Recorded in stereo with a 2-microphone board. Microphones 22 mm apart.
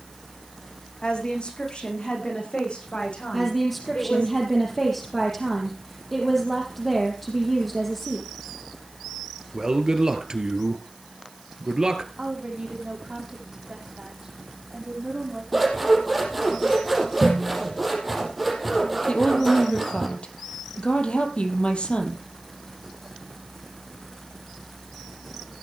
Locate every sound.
1.0 s a woman speaking: 55° left (ahead or behind), 6.5 m; by 4.3 s 70° left (ahead or behind), 9 m
3.3 s a woman speaking: 10° left (ahead or behind), 3.5 m
9.5 s a man speaking: 30° right (ahead or behind), 2 m
12.2 s a woman speaking: 30° right (ahead or behind), 6 m
15.5 s scissors: centre (ahead or behind), 4.5 m
19.1 s a woman speaking: 65° left (ahead or behind), 3 m